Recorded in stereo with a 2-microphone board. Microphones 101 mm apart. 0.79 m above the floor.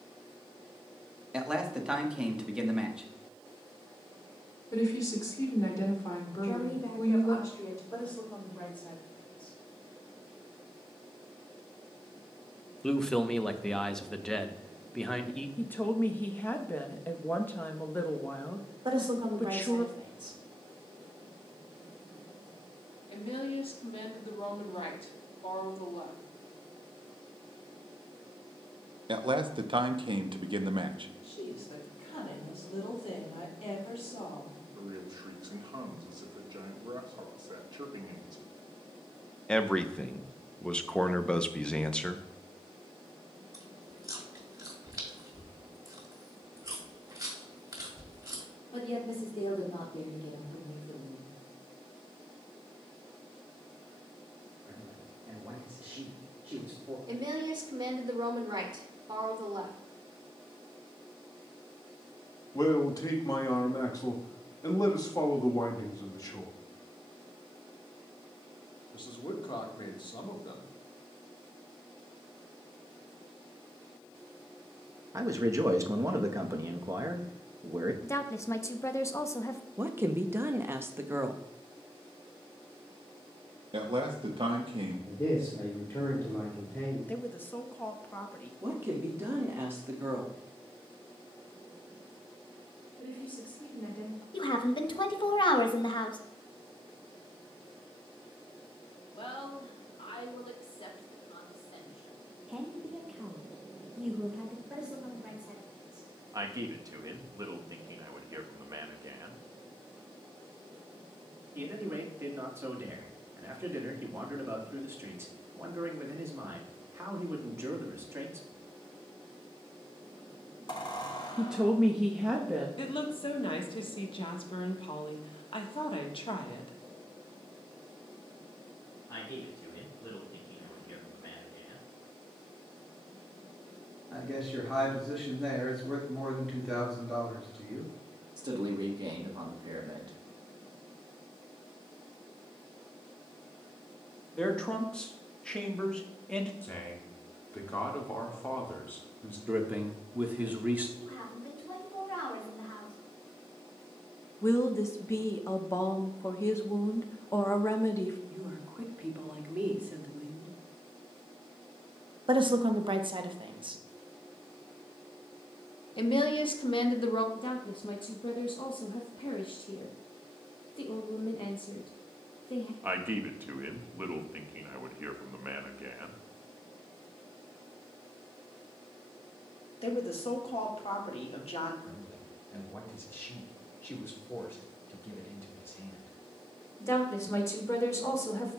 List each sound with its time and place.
1.3 s a man speaking: 10° right (ahead or behind), 1.0 m
4.7 s a woman speaking: 35° left (ahead or behind), 2 m
6.4 s a woman speaking: 30° left (ahead or behind), 3 m
7.9 s a woman speaking: 15° left (ahead or behind), 3 m
12.8 s a man speaking: 5° left (ahead or behind), 0.7 m
15.6 s a woman speaking: 20° left (ahead or behind), 0.8 m
18.9 s a woman speaking: 55° right (ahead or behind), 1.8 m
23.1 s a woman speaking: 65° left (ahead or behind), 1.6 m
29.1 s a man speaking: 55° right (ahead or behind), 0.6 m
31.2 s a woman speaking: 70° left (ahead or behind), 1.9 m
34.7 s a man speaking: 45° right (ahead or behind), 1.4 m
39.5 s a man speaking: 10° left (ahead or behind), 0.6 m
43.5 s chewing: 35° right (ahead or behind), 2 m
48.7 s a woman speaking: 70° left (ahead or behind), 2.5 m
54.6 s a man speaking: 20° right (ahead or behind), 1.7 m
57.1 s a woman speaking: 45° right (ahead or behind), 1.6 m
62.5 s a man speaking: 35° left (ahead or behind), 1.3 m
68.9 s a man speaking: 50° left (ahead or behind), 1.4 m
75.1 s a man speaking: 30° right (ahead or behind), 0.8 m
78.0 s a woman speaking: 30° left (ahead or behind), 0.7 m
79.8 s a woman speaking: 25° right (ahead or behind), 0.6 m
83.7 s a man speaking: 55° right (ahead or behind), 0.9 m
85.1 s a man speaking: 25° left (ahead or behind), 2.5 m
87.1 s a woman speaking: 20° left (ahead or behind), 0.8 m
88.6 s a woman speaking: 25° right (ahead or behind), 1.3 m
93.0 s a woman speaking: 15° left (ahead or behind), 2.5 m
94.3 s a woman speaking: 50° left (ahead or behind), 1.0 m
99.1 s a woman speaking: 65° left (ahead or behind), 2 m
102.5 s a woman speaking: 10° right (ahead or behind), 0.8 m
104.7 s a woman speaking: 10° right (ahead or behind), 2.5 m
106.3 s a man speaking: 35° right (ahead or behind), 0.9 m
111.5 s a man speaking: 25° right (ahead or behind), 1.6 m
118.5 s a squeak: 45° left (ahead or behind), 1.4 m
121.4 s a woman speaking: 5° right (ahead or behind), 0.9 m
122.8 s a woman speaking: 55° left (ahead or behind), 1.2 m
129.1 s a man speaking: 30° left (ahead or behind), 3 m
134.1 s a man speaking: centre (ahead or behind), 1.7 m
138.4 s a man speaking: 45° right (ahead or behind), 1.3 m
144.3 s a man speaking: 10° left (ahead or behind), 1.3 m
146.6 s a man speaking: 20° left (ahead or behind), 1.4 m
149.5 s a man speaking: 15° right (ahead or behind), 1.0 m
151.0 s a woman speaking: 15° left (ahead or behind), 4 m
154.4 s a woman speaking: 30° left (ahead or behind), 0.9 m
158.3 s a woman speaking: 20° right (ahead or behind), 1.5 m
162.3 s a woman speaking: 55° right (ahead or behind), 0.8 m
166.0 s a woman speaking: 55° left (ahead or behind), 0.9 m
167.3 s a woman speaking: 55° left (ahead or behind), 0.9 m
172.8 s a man speaking: 20° right (ahead or behind), 0.8 m
179.8 s a woman speaking: 75° left (ahead or behind), 1.6 m
181.8 s a man speaking: 25° left (ahead or behind), 1.7 m
186.8 s a woman speaking: 30° left (ahead or behind), 1.6 m